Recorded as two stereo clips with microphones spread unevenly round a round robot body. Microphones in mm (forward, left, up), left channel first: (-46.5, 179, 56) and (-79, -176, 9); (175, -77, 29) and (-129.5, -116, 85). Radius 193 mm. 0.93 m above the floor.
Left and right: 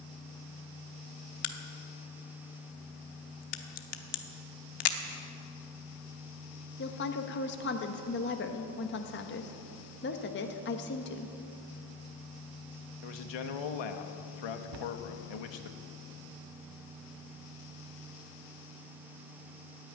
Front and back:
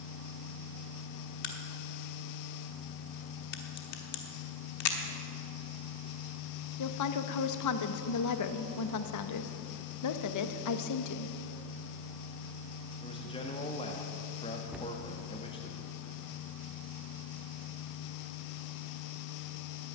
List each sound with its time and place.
1.4 s a crack: 60° left, 1.0 m
6.8 s a woman speaking: 20° left, 0.9 m
13.0 s a man speaking: 80° left, 1.3 m
14.7 s a cupboard door: 95° right, 0.7 m